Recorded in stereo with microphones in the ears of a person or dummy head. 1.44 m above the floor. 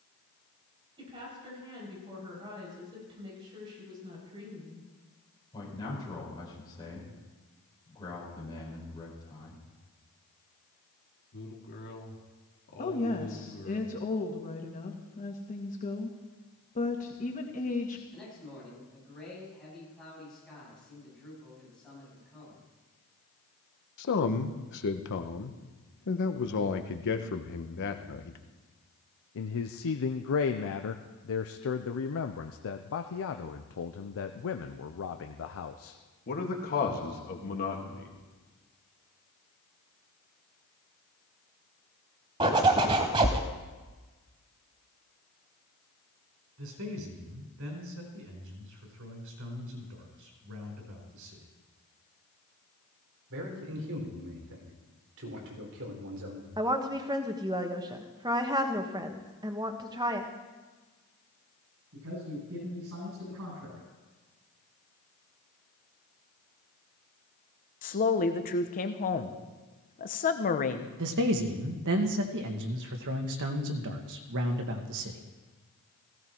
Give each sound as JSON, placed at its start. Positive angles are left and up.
{"t": 1.0, "sound": "a woman speaking", "side_deg": -25, "distance_m": 8.5}
{"t": 5.5, "sound": "a man speaking", "side_deg": 20, "distance_m": 6.5}
{"t": 11.3, "sound": "a man speaking", "side_deg": 55, "distance_m": 2.5}
{"t": 12.8, "sound": "a woman speaking", "side_deg": 35, "distance_m": 2.0}
{"t": 18.1, "sound": "a man speaking", "side_deg": 0, "distance_m": 10.0}
{"t": 24.0, "sound": "a man speaking", "side_deg": 60, "distance_m": 1.2}
{"t": 29.4, "sound": "a man speaking", "side_deg": 60, "distance_m": 0.8}
{"t": 36.3, "sound": "a man speaking", "side_deg": 45, "distance_m": 2.0}
{"t": 42.4, "sound": "a zipper", "side_deg": -25, "distance_m": 1.4}
{"t": 46.6, "sound": "a man speaking", "side_deg": -80, "distance_m": 5.0}
{"t": 53.3, "sound": "a man speaking", "side_deg": -70, "distance_m": 4.5}
{"t": 56.6, "sound": "a woman speaking", "side_deg": -15, "distance_m": 1.3}
{"t": 61.9, "sound": "a man speaking", "side_deg": -85, "distance_m": 10.0}
{"t": 67.8, "sound": "a woman speaking", "side_deg": 40, "distance_m": 1.2}
{"t": 71.0, "sound": "a man speaking", "side_deg": -65, "distance_m": 1.8}